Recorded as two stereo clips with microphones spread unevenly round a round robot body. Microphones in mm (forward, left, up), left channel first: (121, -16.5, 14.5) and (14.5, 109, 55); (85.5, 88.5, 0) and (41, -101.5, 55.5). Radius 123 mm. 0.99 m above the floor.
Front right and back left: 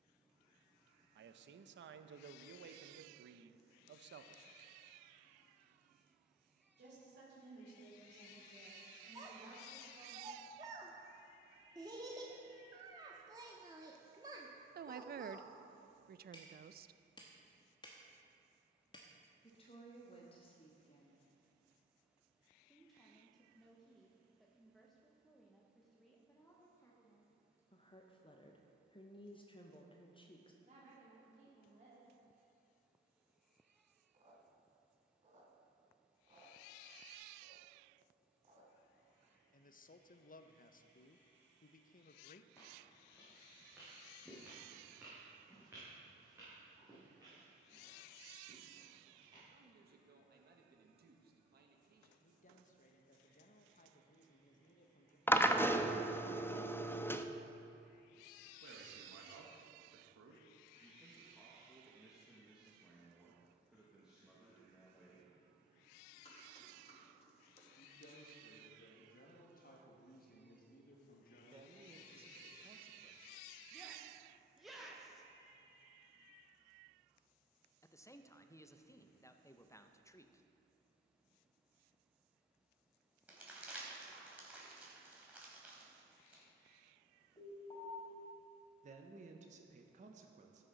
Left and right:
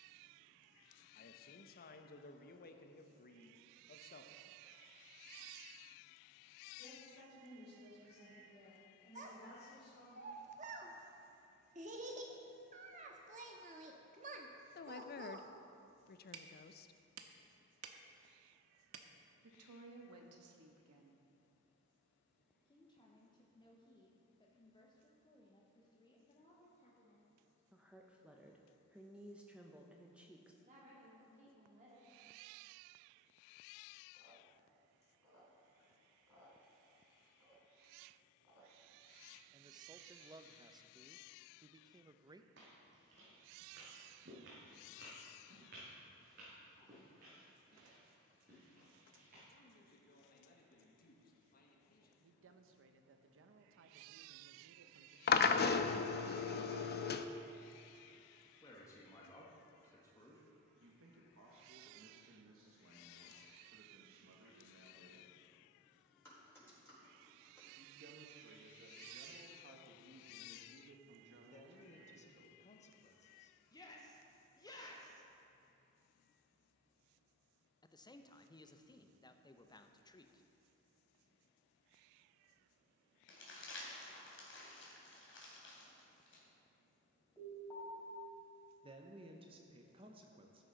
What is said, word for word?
I have seen signs of a reawakening of greed, of selfishness. Yes, such an initiative presented there, and it allows for strong. So I've heard, returned the ghost. Victoria went to sleep again. King Charming took no heed, but conversed with Florina for three for all his happiness. Her heart fluttered, her knees trembled, and her cheeks. I recognize people in this. And the Sultan loved Hassebu, who became a great teacher. Some years ago, I might have been induced by an occasion. He demonstrated that the general type of reason was neither Clarity, my love. At first, do you think it possible that Mister and Missus Langmore could have been smothered in that way? He demonstrated that the general type of reasoning is neither from general... Then we anticipate the consequences. Yes! Yes! At the same time, he is a theme that they were bound to treat. Then we anticipate consequences.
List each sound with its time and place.
1.1 s a man speaking: 115° left, 0.7 m
6.8 s a woman speaking: 115° left, 4 m
9.2 s a child speaking: 160° right, 0.8 m
14.8 s a woman speaking: 95° left, 0.5 m
16.3 s hammering: 125° right, 0.7 m
19.4 s a woman speaking: 110° right, 1.3 m
22.6 s a woman speaking: 30° left, 1.2 m
26.3 s a woman speaking: 25° left, 1.5 m
27.7 s a woman speaking: 10° right, 1.0 m
30.6 s a woman speaking: 165° right, 2 m
34.1 s a squeak: 95° left, 2 m
39.5 s a man speaking: 25° right, 0.7 m
42.6 s footsteps: 135° right, 3 m; by 49.4 s 160° right, 7 m
49.5 s a man speaking: 105° left, 1.5 m
52.2 s a man speaking: 80° right, 0.9 m
55.3 s a drill: 30° left, 0.6 m
58.6 s a man speaking: 145° left, 1.2 m
60.8 s a man speaking: 135° right, 1.2 m
66.2 s typing on a keyboard: straight ahead, 4.5 m
67.8 s a man speaking: 70° right, 1.7 m
71.5 s a man speaking: 70° left, 1.1 m
73.7 s a shout: 30° left, 1.2 m
77.8 s a man speaking: 15° left, 0.8 m
83.3 s crumpling: 50° left, 3 m
87.4 s an alarm: 10° left, 5 m
88.8 s a man speaking: 175° right, 0.8 m